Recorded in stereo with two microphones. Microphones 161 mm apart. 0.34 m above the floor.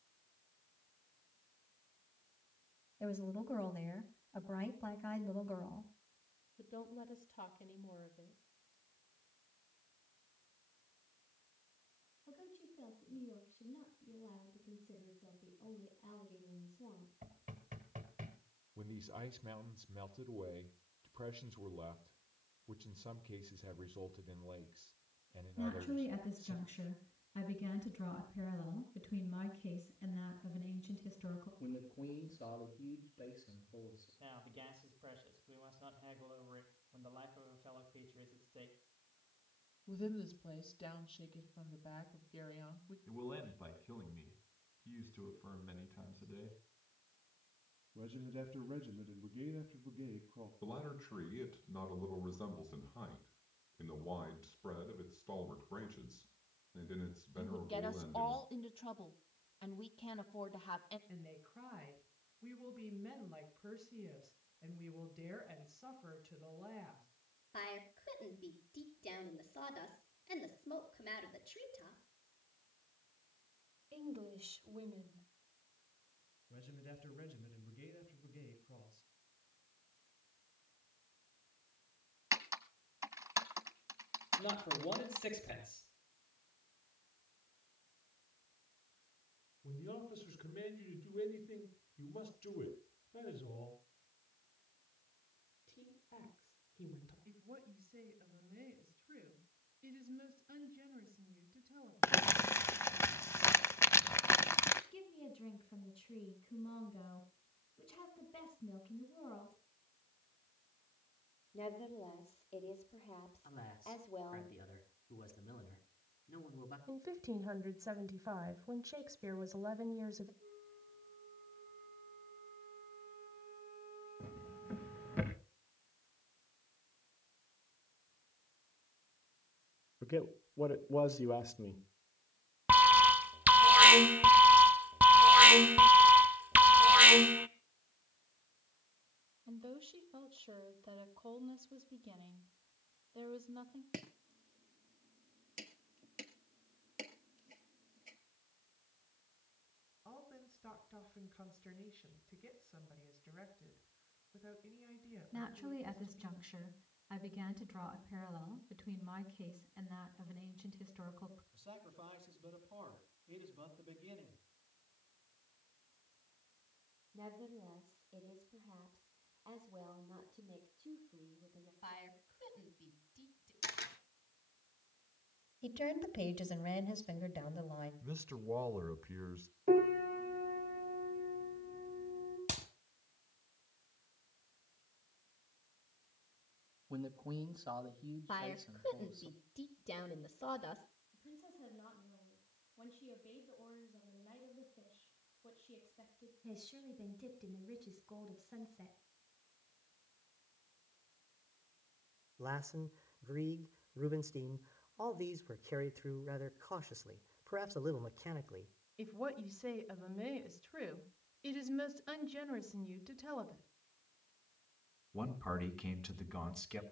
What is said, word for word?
There was a little girl there, a bright, black-eyed little girl. But don't let us talk any more of it. How come you felt that New York should not be allowed to consider itself the only alligator in the swamp? When these ice mountains melted away, depressions were left, which in some cases have resulted in lakes, and in Naturally, others, at this juncture, I began to draw a parallel between my case and that of an ancient historical. When the queen saw the huge basin full of... Now, the gas is precious. We must not haggle over it when the life of a fellow creature is at stake. Within this place, down shaketh from the back of Geryon. It will end by killing me, he used to affirm many times a day. Regiment after regiment and brigade after brigade crawled. The latter tree it not a little resembles in height, in the wide spread of its stalwart branches, and in its venerable end. It would get us all into trouble, and we can't afford to have any. And they cried, "We will be men like Perseus, and we will dare and suffer to the last." Fire couldn't be deep down in the sawdust, and the smoke come out of the treetop. English women. Regiment after regiment and brigade after brigade crossed. Not for one and sixpence. When the officers command you to do anything, you must do it. That is all. T X, he went on. If what you say of Aimée is true, it is most ungenerous in you to tell of it. Give me a drink from the tree, Kumongo, which has the best milk in the world. Nevertheless, it is perhaps Alas, as well. Cried the other, who was the milliner. No one will buy. In fifteen seventy-five, when Shakespeare was eleven years of Forget what it was you asked me. And though she felt sure that a coldness was beginning, there was nothing. All then stalked off in consternation to get somebody as directed, without any idea. Naturally, at this juncture, I began to draw a parallel between my case and that of an ancient historical. The sacrifice is but a part. It is but the beginning. Nevertheless, it is perhaps as well not to make too free with the fire couldn't be deep. He turned the pages and ran his finger down the line. Mister Waller appears. When the queen saw the huge fire couldn't be deep down in the sawdust. The princess had not known, when she obeyed the orders of the Knight of the Fish, what she expected. It has surely been dipped in the richest gold of sunset. Lassen, Grieg, Rubinstein, all these were carried through rather cautiously, perhaps a little mechanically. If what you say of Aimée is true, it is most ungenerous in you to tell of it. One party came to the gaunt skeptic.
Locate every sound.
3.0 s a woman speaking: 15° left (ahead or behind), 2 m
6.6 s a woman speaking: 55° left (ahead or behind), 2.0 m
12.3 s a woman speaking: 45° left (ahead or behind), 9.5 m
17.2 s knocking: 55° right (ahead or behind), 1.6 m
18.8 s a man speaking: 35° right (ahead or behind), 1.0 m
25.6 s a woman speaking: 45° left (ahead or behind), 6.5 m
31.6 s a man speaking: 55° left (ahead or behind), 4.5 m
34.2 s a man speaking: 35° right (ahead or behind), 2 m
39.9 s a woman speaking: 35° left (ahead or behind), 2.5 m
43.1 s a man speaking: 15° left (ahead or behind), 4 m
48.0 s a man speaking: 35° right (ahead or behind), 1.8 m
50.6 s a man speaking: 20° left (ahead or behind), 6.5 m
57.4 s a woman speaking: 35° left (ahead or behind), 1.7 m
61.1 s a woman speaking: centre (ahead or behind), 6 m
67.5 s a woman speaking: 70° left (ahead or behind), 5.5 m
73.9 s a woman speaking: 40° right (ahead or behind), 1.7 m
76.5 s a man speaking: 75° left (ahead or behind), 4 m
82.3 s typing on a keyboard: 20° right (ahead or behind), 0.6 m
84.4 s a man speaking: 65° left (ahead or behind), 6 m
89.6 s a man speaking: 70° left (ahead or behind), 4.5 m
95.7 s a woman speaking: 75° left (ahead or behind), 5 m
97.2 s a woman speaking: 70° right (ahead or behind), 4 m
102.0 s crumpling: 15° left (ahead or behind), 0.6 m
104.9 s a woman speaking: 35° left (ahead or behind), 7.5 m
111.5 s a woman speaking: 40° left (ahead or behind), 1.8 m
113.4 s a man speaking: 65° left (ahead or behind), 3 m
116.9 s a woman speaking: 20° right (ahead or behind), 1.1 m
120.4 s a flute: 80° right, 6 m
124.2 s a drawer: 10° left (ahead or behind), 4 m
130.0 s a man speaking: 20° left (ahead or behind), 1.0 m
132.7 s an alarm: 10° right (ahead or behind), 0.7 m
139.5 s a woman speaking: 35° right (ahead or behind), 1.5 m
143.9 s chopping: 60° right (ahead or behind), 1.2 m
150.1 s a woman speaking: 5° left (ahead or behind), 5.5 m
155.3 s a woman speaking: 5° right (ahead or behind), 3 m
161.5 s a man speaking: 35° right (ahead or behind), 3.5 m
167.1 s a woman speaking: 25° right (ahead or behind), 3 m
171.8 s a woman speaking: 65° left (ahead or behind), 3 m
173.6 s a camera shutter: 85° left, 1.3 m
175.6 s a woman speaking: 50° left (ahead or behind), 1.8 m
178.0 s a man speaking: 15° right (ahead or behind), 1.2 m
179.7 s a piano: 50° right (ahead or behind), 4.5 m
182.5 s a clap: 50° right (ahead or behind), 1.5 m
186.9 s a man speaking: 25° right (ahead or behind), 1.6 m
188.3 s a woman speaking: 40° left (ahead or behind), 1.1 m
191.1 s a woman speaking: 45° left (ahead or behind), 10 m
196.4 s a woman speaking: centre (ahead or behind), 6 m
202.4 s a man speaking: 15° right (ahead or behind), 0.8 m
209.0 s a woman speaking: 5° right (ahead or behind), 1.8 m
215.1 s a man speaking: 5° left (ahead or behind), 3 m